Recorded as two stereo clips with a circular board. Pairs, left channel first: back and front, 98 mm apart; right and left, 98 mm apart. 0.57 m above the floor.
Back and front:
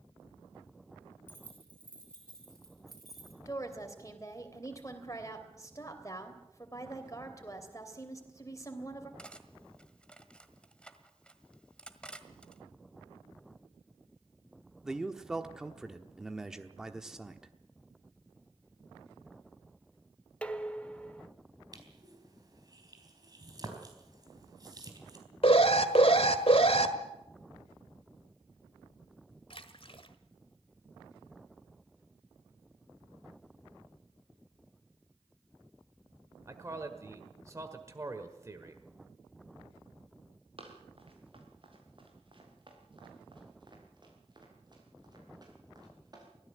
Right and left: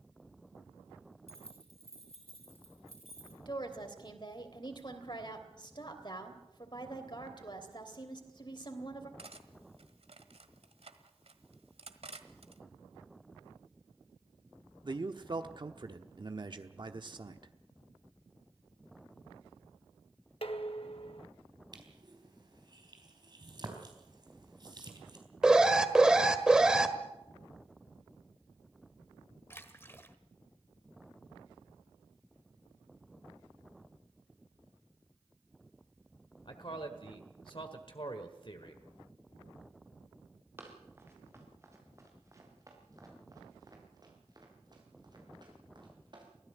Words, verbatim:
Towards us came they, and each one cried out, Stop thou, for by thy guard to us thou seemest to be some one of our... The youth felt comforted in a measure by this sight. I call it the saltatorial theory.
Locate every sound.
1.3 s keys jangling: 105° right, 7.5 m; by 3.4 s 90° right, 7.5 m
3.5 s a woman speaking: 125° right, 3 m
9.2 s cutlery clinking: 100° left, 1.4 m
14.8 s a man speaking: 85° left, 1.0 m
20.4 s dishes clattering: 105° right, 1.1 m
21.7 s crushing: 45° left, 4 m
25.4 s an alarm: 175° left, 1.5 m
29.5 s a splash: 155° right, 1.3 m
36.5 s a man speaking: 60° right, 1.6 m
40.6 s running footsteps: 20° left, 5.5 m; by 46.2 s 50° left, 7 m